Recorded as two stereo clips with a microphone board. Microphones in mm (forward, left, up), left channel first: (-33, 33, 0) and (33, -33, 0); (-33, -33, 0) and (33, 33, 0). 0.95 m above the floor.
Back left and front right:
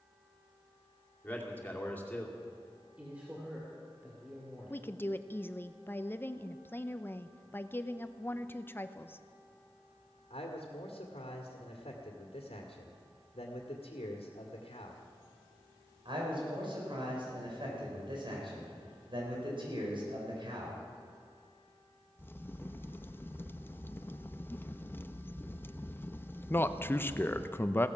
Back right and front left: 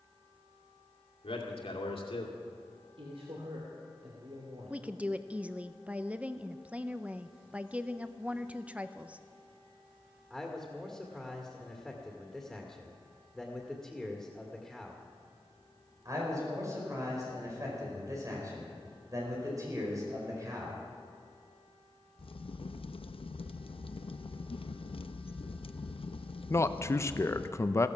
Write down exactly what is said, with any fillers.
Redwood's got orders too. It is for her that we are mourning. We could do it easily by living in a plainer way, by giving up one or two trifles. I was more surprised and affected with this action than with the tears of the cow. I was more surprised and affected with this action than with the tears of the cow. Not too scared, Combat.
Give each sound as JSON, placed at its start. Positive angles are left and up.
{"t": 1.2, "sound": "a man speaking", "azimuth_deg": -150, "distance_m": 2.5}
{"t": 3.0, "sound": "a man speaking", "azimuth_deg": 30, "distance_m": 2.5}
{"t": 4.7, "sound": "a woman speaking", "azimuth_deg": 100, "distance_m": 0.6}
{"t": 10.3, "sound": "a man speaking", "azimuth_deg": 135, "distance_m": 2.0}
{"t": 16.1, "sound": "a man speaking", "azimuth_deg": -10, "distance_m": 4.5}
{"t": 22.2, "sound": "a crack", "azimuth_deg": -155, "distance_m": 0.5}
{"t": 26.5, "sound": "a man speaking", "azimuth_deg": -175, "distance_m": 0.6}